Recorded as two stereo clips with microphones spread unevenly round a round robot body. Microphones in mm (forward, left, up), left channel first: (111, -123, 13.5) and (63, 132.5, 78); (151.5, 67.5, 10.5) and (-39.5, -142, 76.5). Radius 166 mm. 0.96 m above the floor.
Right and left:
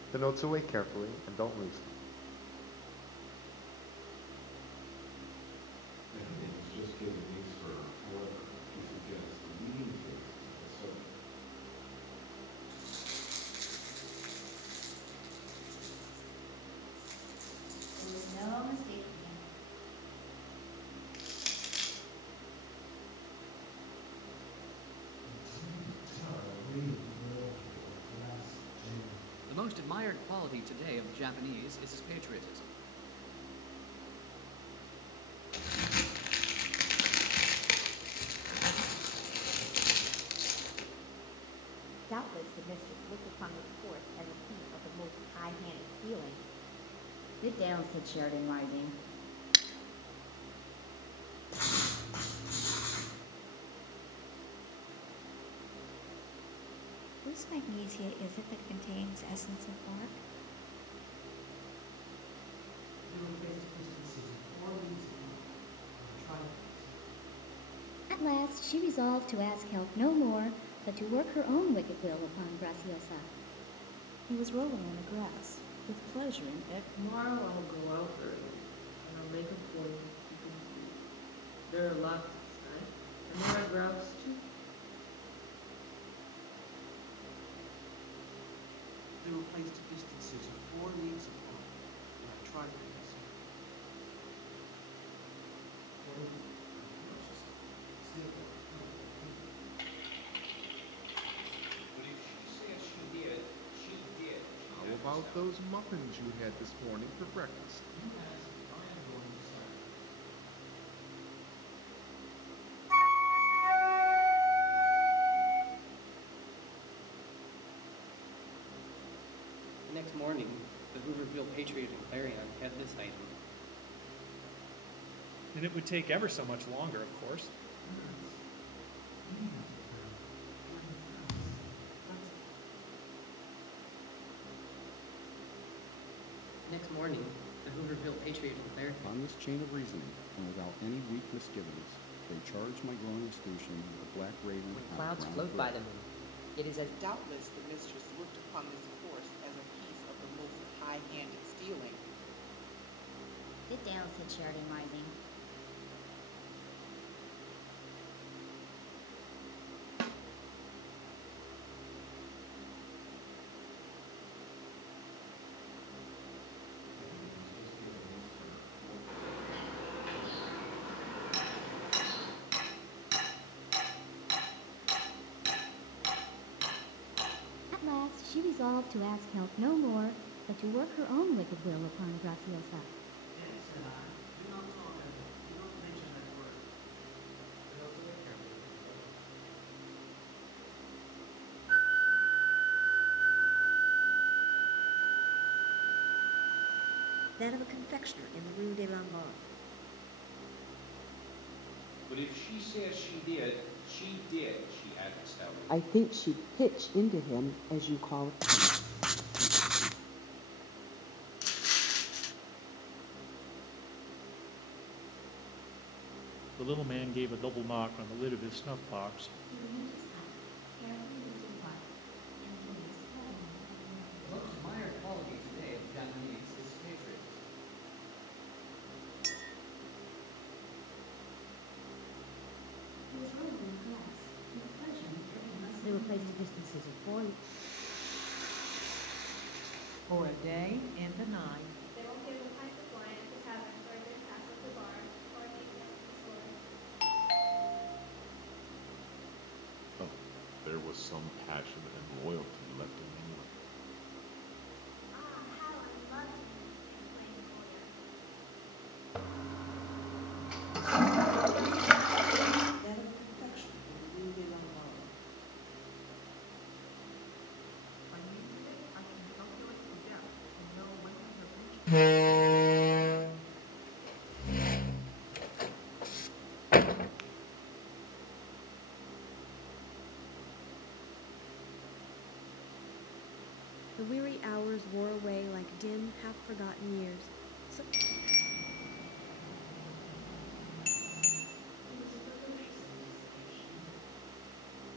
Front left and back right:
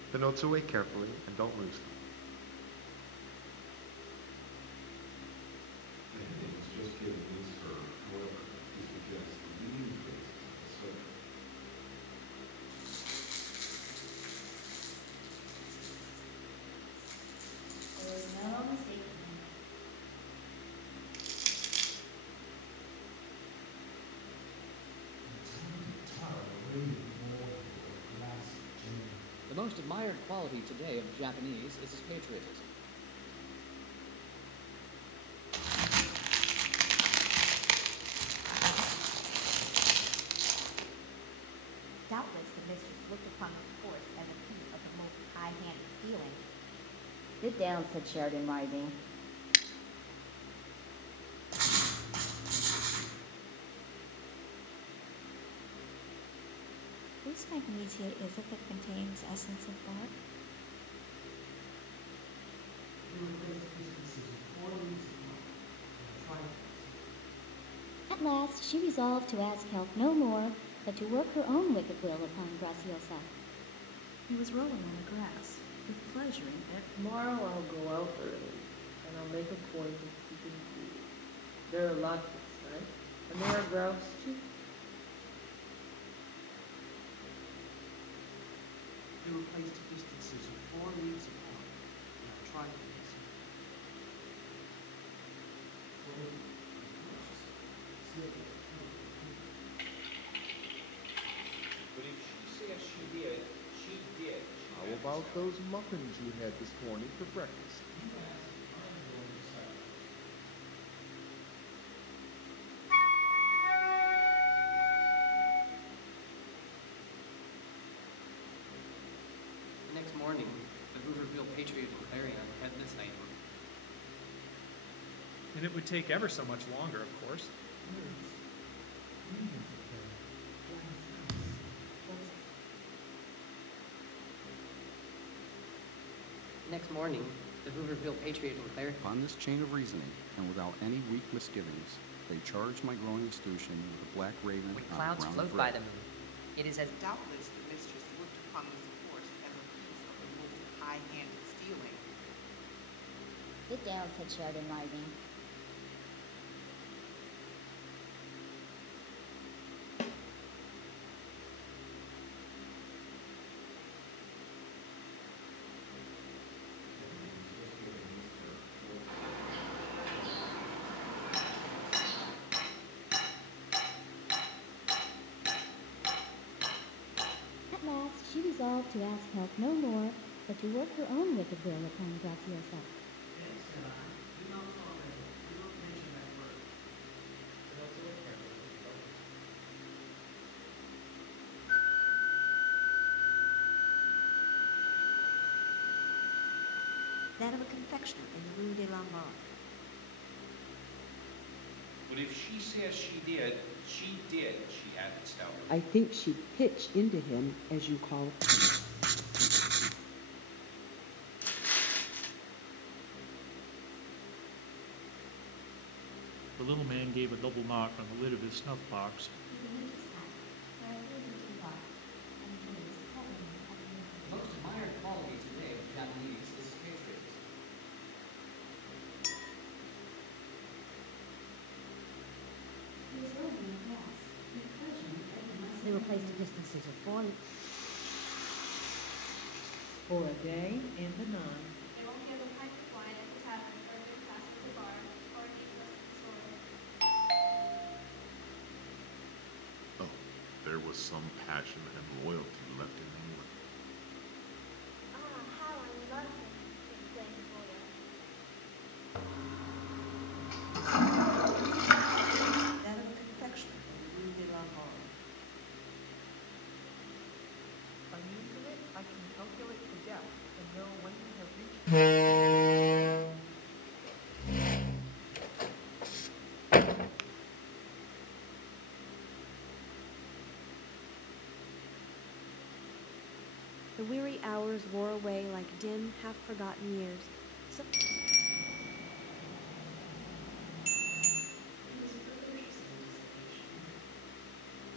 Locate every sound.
0.1 s a man speaking: 130° right, 1.1 m
6.1 s a man speaking: 175° right, 9.5 m
12.7 s crumpling: 85° left, 6.5 m
18.0 s a woman speaking: 120° left, 7.5 m
21.1 s crushing: 165° right, 2 m
25.2 s a man speaking: 145° right, 5.5 m
29.5 s a man speaking: 150° left, 0.7 m
35.5 s a crack: 130° right, 1.5 m
42.1 s a woman speaking: 160° right, 1.0 m
47.4 s a woman speaking: 45° right, 1.3 m
49.5 s scissors: 15° left, 0.7 m
51.5 s writing: 160° right, 3 m
57.2 s a woman speaking: 20° right, 1.5 m
63.1 s a woman speaking: 95° left, 6.5 m
68.1 s a woman speaking: 20° right, 1.5 m
74.3 s a woman speaking: 25° left, 1.9 m
77.0 s a woman speaking: 50° right, 2 m
83.3 s a whoosh: 140° left, 1.9 m
89.2 s a woman speaking: 80° left, 2 m
96.0 s a man speaking: 160° left, 9 m
99.8 s typing on a keyboard: 5° right, 4.5 m
102.0 s a man speaking: 65° right, 3.5 m
104.7 s a man speaking: 100° left, 0.8 m
107.9 s a man speaking: 120° left, 9.5 m
112.9 s a flute: 15° left, 1.5 m
119.9 s a man speaking: 35° left, 2 m
125.5 s a man speaking: 35° left, 1.3 m
127.8 s a man speaking: 60° right, 3 m
131.3 s a thud: 95° right, 0.9 m
136.7 s a man speaking: 45° right, 2.5 m
139.0 s a man speaking: 120° right, 0.5 m
144.7 s a man speaking: 145° right, 0.9 m
147.0 s a woman speaking: 30° left, 1.9 m
153.7 s a woman speaking: 50° right, 1.4 m
160.0 s a snare drum: 90° left, 0.8 m
166.9 s a man speaking: 160° left, 9 m
169.1 s a bird: 170° right, 4.5 m
171.3 s hammering: 140° left, 6.5 m
177.7 s a woman speaking: 80° left, 0.6 m
183.3 s a man speaking: 100° left, 6 m
187.7 s a man speaking: 160° left, 5.5 m
191.7 s a flute: 70° left, 1.5 m
197.4 s a woman speaking: 45° left, 1.2 m
202.1 s a man speaking: 150° right, 3 m
205.7 s a woman speaking: 5° right, 0.7 m
208.4 s writing: 135° right, 0.6 m
211.4 s an explosion: 45° right, 0.6 m
216.6 s a man speaking: 155° right, 0.9 m
219.5 s a woman speaking: 75° left, 7 m
224.2 s a man speaking: 165° right, 6.5 m
229.2 s a clink: 45° left, 0.9 m
233.1 s a woman speaking: 145° left, 10 m
235.8 s a woman speaking: 105° right, 0.8 m
237.4 s frying: 50° left, 3.5 m
240.1 s a woman speaking: 115° left, 1.2 m
241.9 s a woman speaking: 175° right, 5 m
247.0 s a doorbell: 75° right, 2.0 m
250.0 s a man speaking: straight behind, 0.7 m
255.1 s a woman speaking: 50° right, 5 m
259.1 s a toilet flushing: 15° left, 2.5 m
262.8 s a woman speaking: 145° right, 3 m
268.1 s a woman speaking: 45° right, 4.5 m
271.9 s a door slam: 15° right, 0.6 m
277.2 s tapping: 155° right, 0.6 m
284.0 s a woman speaking: 40° right, 0.6 m
287.9 s a bicycle bell: 20° right, 4 m
291.9 s a woman speaking: 155° right, 6 m